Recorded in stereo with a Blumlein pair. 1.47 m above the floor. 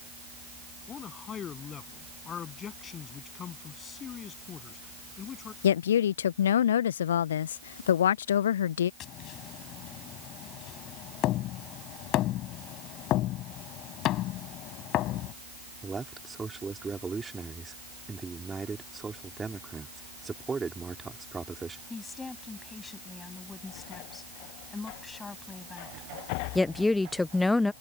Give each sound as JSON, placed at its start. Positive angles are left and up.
{"t": 0.9, "sound": "a man speaking", "azimuth_deg": 25}
{"t": 5.6, "sound": "a woman speaking", "azimuth_deg": 60}
{"t": 9.0, "sound": "tapping", "azimuth_deg": 35}
{"t": 15.8, "sound": "a man speaking", "azimuth_deg": -10}
{"t": 21.9, "sound": "a woman speaking", "azimuth_deg": 15}
{"t": 26.6, "sound": "a woman speaking", "azimuth_deg": 10}